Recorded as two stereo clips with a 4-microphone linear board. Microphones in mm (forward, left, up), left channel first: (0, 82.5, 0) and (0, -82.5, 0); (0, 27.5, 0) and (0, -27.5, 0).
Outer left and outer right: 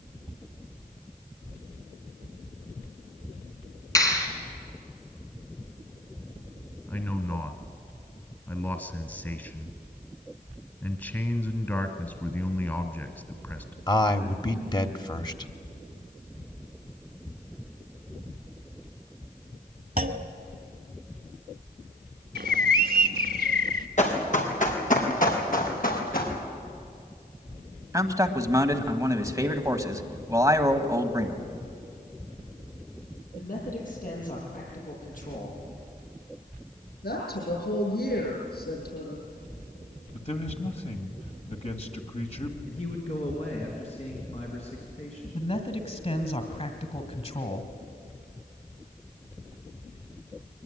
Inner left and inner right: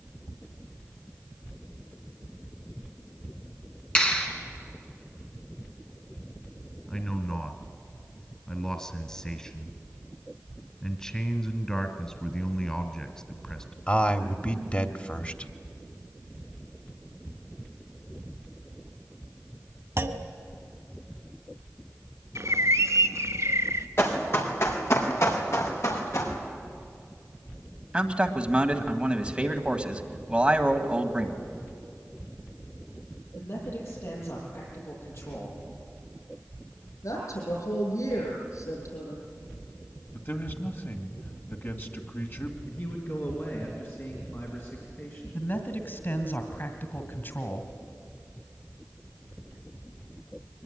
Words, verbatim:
I know not. I lost sensation, and chains and darkness were the only objects that pressed. I would be dead first. Comstock was mounted on one of his favorite horses, while I rode Old Bringer. The method extends on practical control. That took a whole year, said Turner. But there is nothing against a creature. He would go away after seeing five or six patients. The method extends on practical control.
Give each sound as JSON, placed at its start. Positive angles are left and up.
{"t": 4.0, "sound": "a clap", "side_deg": 20, "distance_m": 3.0}
{"t": 6.9, "sound": "a man speaking", "side_deg": 15, "distance_m": 1.3}
{"t": 13.9, "sound": "a man speaking", "side_deg": 25, "distance_m": 1.1}
{"t": 20.0, "sound": "a clunk", "side_deg": -60, "distance_m": 1.1}
{"t": 22.4, "sound": "a bird", "side_deg": -70, "distance_m": 0.8}
{"t": 24.0, "sound": "running footsteps", "side_deg": 45, "distance_m": 4.5}
{"t": 27.9, "sound": "a man speaking", "side_deg": -20, "distance_m": 1.7}
{"t": 33.4, "sound": "a man speaking", "side_deg": 55, "distance_m": 9.0}
{"t": 37.0, "sound": "a woman speaking", "side_deg": 75, "distance_m": 9.5}
{"t": 40.1, "sound": "a man speaking", "side_deg": 40, "distance_m": 2.0}
{"t": 42.7, "sound": "a man speaking", "side_deg": 40, "distance_m": 3.0}
{"t": 45.3, "sound": "a man speaking", "side_deg": 40, "distance_m": 2.0}